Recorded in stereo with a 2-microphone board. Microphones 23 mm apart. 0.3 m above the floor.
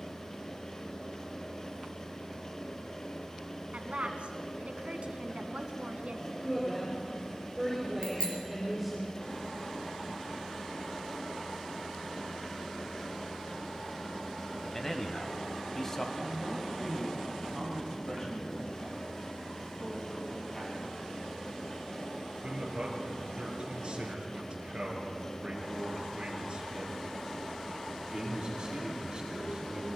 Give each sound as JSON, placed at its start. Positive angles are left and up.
{"t": 3.7, "sound": "a woman speaking", "side_deg": -60, "distance_m": 2.5}
{"t": 6.4, "sound": "a woman speaking", "side_deg": -5, "distance_m": 4.5}
{"t": 8.0, "sound": "a bicycle bell", "side_deg": 45, "distance_m": 4.5}
{"t": 14.7, "sound": "a man speaking", "side_deg": 15, "distance_m": 1.7}
{"t": 16.1, "sound": "a man speaking", "side_deg": 25, "distance_m": 6.5}
{"t": 22.4, "sound": "a man speaking", "side_deg": -35, "distance_m": 4.0}
{"t": 28.1, "sound": "a man speaking", "side_deg": -30, "distance_m": 8.0}